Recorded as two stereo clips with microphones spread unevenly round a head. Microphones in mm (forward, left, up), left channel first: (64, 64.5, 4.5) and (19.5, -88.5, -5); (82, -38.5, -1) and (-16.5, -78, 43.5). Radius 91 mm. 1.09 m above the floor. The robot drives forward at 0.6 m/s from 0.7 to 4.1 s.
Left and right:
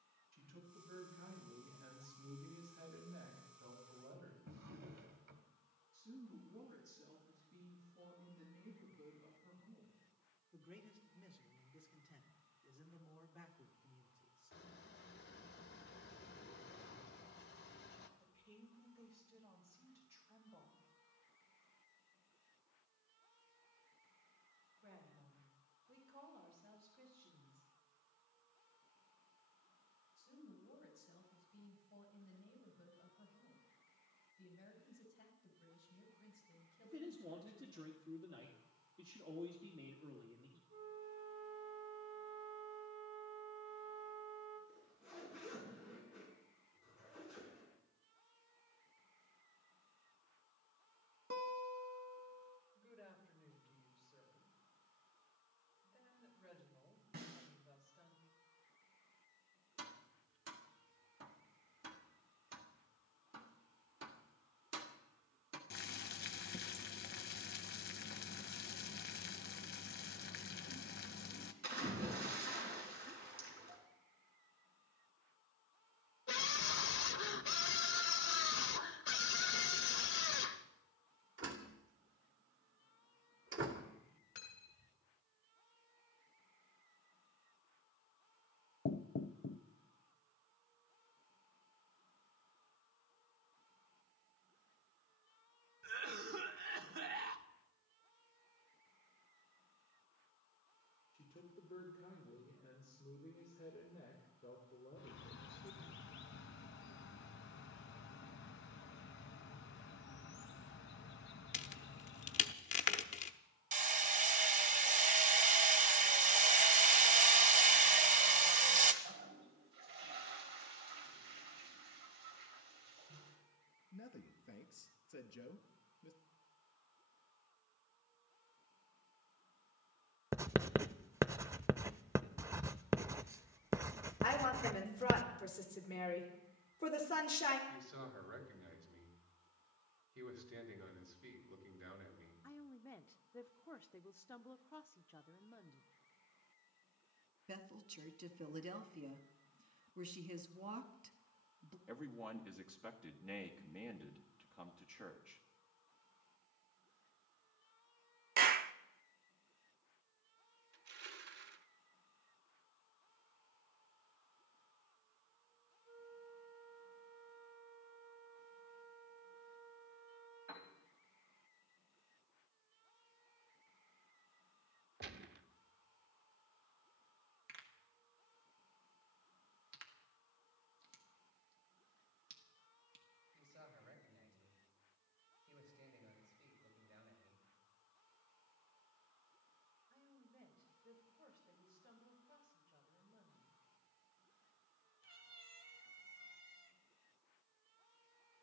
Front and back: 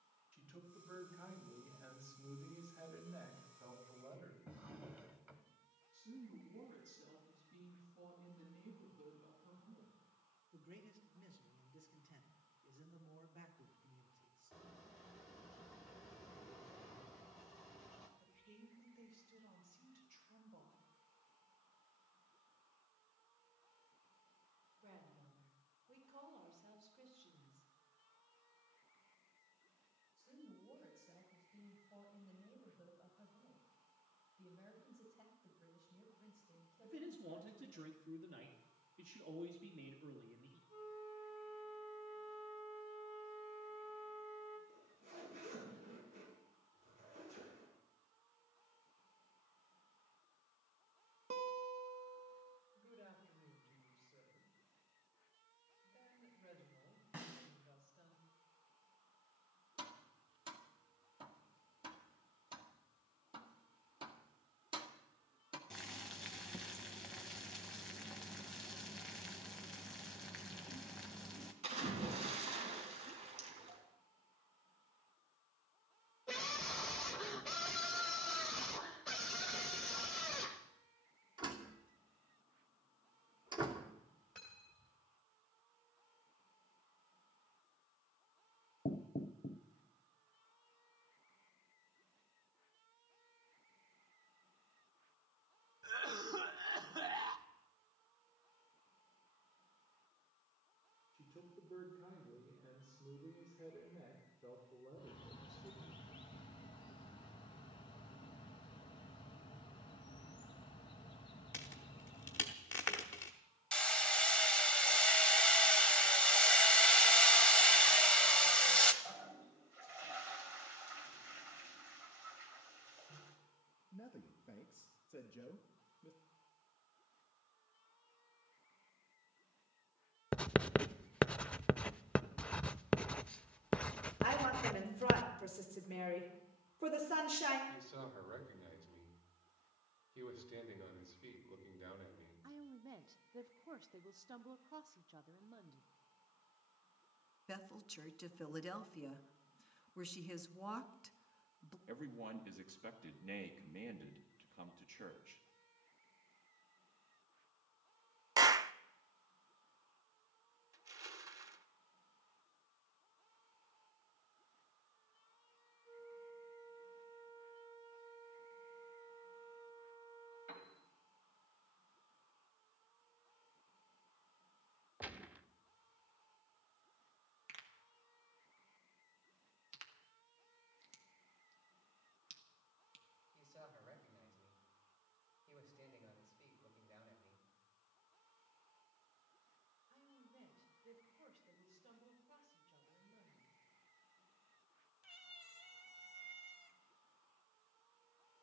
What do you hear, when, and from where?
0.3 s a man speaking: 85° right, 7 m; by 4.4 s 100° right, 7.5 m
4.5 s a drawer: 95° right, 2 m
5.9 s a woman speaking: 160° right, 9 m
10.5 s a man speaking: 170° left, 2.5 m
14.5 s a squeak: 115° left, 1.6 m
18.2 s a woman speaking: straight behind, 5.5 m
24.8 s a woman speaking: 150° right, 4 m
30.2 s a woman speaking: 120° left, 6 m
36.8 s a man speaking: 175° right, 1.7 m
40.7 s a flute: 135° right, 5.5 m
44.7 s a zipper: 165° left, 7 m
51.3 s a guitar: 130° right, 1.7 m
52.8 s a woman speaking: 165° left, 5 m
57.1 s a snare drum: 85° right, 5 m
59.8 s tapping: 120° right, 1.8 m
65.7 s boiling: 90° left, 1.3 m
71.6 s a splash: 150° right, 4 m
76.3 s a scream: 100° left, 1.1 m
81.4 s a door slam: 110° right, 2.5 m
84.3 s cutlery clinking: 110° left, 2.5 m
88.8 s knocking: 60° left, 0.7 m
95.8 s a cough: 100° right, 1.4 m
101.1 s a man speaking: 130° left, 4 m
105.0 s a bird: 70° left, 1.0 m
111.5 s a crack: 115° left, 0.9 m
113.7 s hammering: 75° right, 1.4 m
119.0 s a toilet flushing: 90° right, 5 m
123.9 s a man speaking: 85° left, 1.9 m
130.3 s writing: 40° right, 0.5 m
134.2 s a woman speaking: 145° left, 3.5 m
137.7 s a man speaking: 130° right, 4 m
142.4 s a woman speaking: 135° left, 0.7 m
147.5 s a woman speaking: 65° right, 1.7 m
151.9 s a man speaking: 170° left, 1.7 m
158.4 s a clap: 90° right, 0.6 m
160.7 s crushing: 125° right, 0.7 m
165.8 s a flute: 90° right, 2.0 m
170.5 s a piano: 175° left, 3 m
175.0 s a gunshot: 85° right, 1.0 m
177.5 s a pop: 135° right, 1.7 m
183.3 s a man speaking: 100° right, 6.5 m
189.9 s a woman speaking: 155° right, 5 m
195.0 s a cat meowing: 80° right, 2.5 m